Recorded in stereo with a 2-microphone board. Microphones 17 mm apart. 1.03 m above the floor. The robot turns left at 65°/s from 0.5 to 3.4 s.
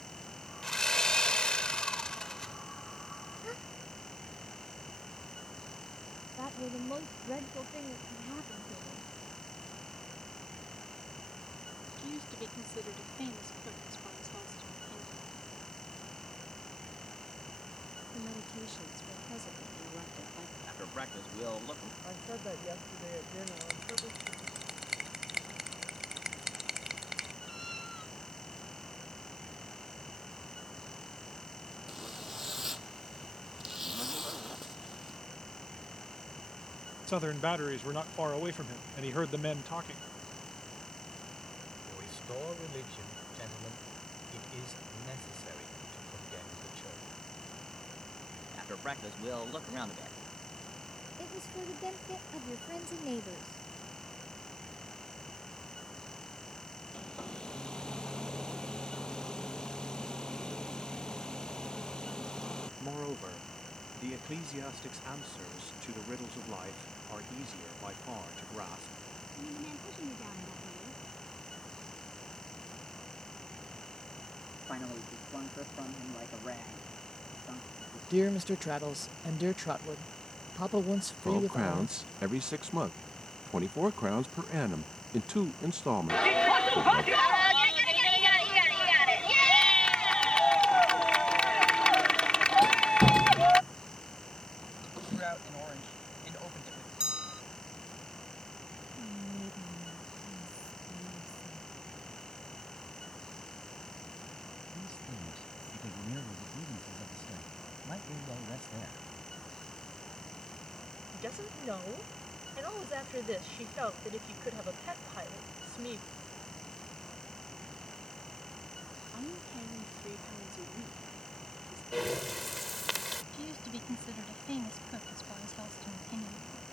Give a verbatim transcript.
That was the most dreadful thing that can happen to me. She used to be considered a famous cook as far as Hellstone Kingdom. The meditations were presently interrupted by... After breakfast, we'll look... I said that yesterday at dinner on purpose. Southern batteries were not far away from him, and he heard the men talking. To restore religion, gentlemen, it is necessary to condemn the church. After breakfast, we'll look around a bit. It was for the benefit of your friends and neighbors. Moreover, the ecclesiastic's answers to the riddles of life are easier by far to grasp. You mean the man pushing you down in that way? Finally, he flung her from him like a rag. Dear Mister Traddles and dear Trotwood, Papa wants free with crowns every six months, twenty-four crowns per annum in two installments. You got it, you got it, you got it, you got it. Yeah! Throughout an orange and open to it. These things, if they were merely the grievances of the state, might very well rest there. He doesn't know, and always after this she felt that if you could have a pet pilot, Smee. I'm carrying three pounds a week. She used to be considered a famous cook as far as Hellstone Kingdom.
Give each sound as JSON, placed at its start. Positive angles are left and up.
{"t": 0.6, "sound": "sawing", "azimuth_deg": 155}
{"t": 3.4, "sound": "a gasp", "side_deg": 15}
{"t": 6.4, "sound": "a woman speaking", "side_deg": 70}
{"t": 12.0, "sound": "a woman speaking", "side_deg": 60}
{"t": 18.1, "sound": "a woman speaking", "side_deg": 10}
{"t": 20.6, "sound": "a man speaking", "side_deg": 75}
{"t": 22.0, "sound": "a woman speaking", "side_deg": 0}
{"t": 23.5, "sound": "a finger snap", "side_deg": -25}
{"t": 27.4, "sound": "a cat meowing", "side_deg": 10}
{"t": 31.9, "sound": "a zipper", "side_deg": -25}
{"t": 37.1, "sound": "a man speaking", "side_deg": 60}
{"t": 41.9, "sound": "a man speaking", "side_deg": 45}
{"t": 48.5, "sound": "a man speaking", "side_deg": -40}
{"t": 51.2, "sound": "a woman speaking", "side_deg": 15}
{"t": 56.9, "sound": "a hair dryer", "side_deg": 65}
{"t": 62.8, "sound": "a man speaking", "side_deg": -45}
{"t": 69.4, "sound": "a woman speaking", "side_deg": 30}
{"t": 74.7, "sound": "a man speaking", "side_deg": 55}
{"t": 78.1, "sound": "a man speaking", "side_deg": 5}
{"t": 81.2, "sound": "a man speaking", "side_deg": -60}
{"t": 86.1, "sound": "a shout", "side_deg": 80}
{"t": 92.6, "sound": "a rattle", "side_deg": 5}
{"t": 95.0, "sound": "a man speaking", "side_deg": 75}
{"t": 97.0, "sound": "a bell", "side_deg": -70}
{"t": 99.0, "sound": "whispering", "side_deg": -70}
{"t": 104.7, "sound": "a man speaking", "side_deg": 85}
{"t": 111.1, "sound": "a woman speaking", "side_deg": -75}
{"t": 119.1, "sound": "a woman speaking", "side_deg": -65}
{"t": 121.9, "sound": "breathing", "side_deg": 0}
{"t": 123.3, "sound": "a woman speaking", "side_deg": 85}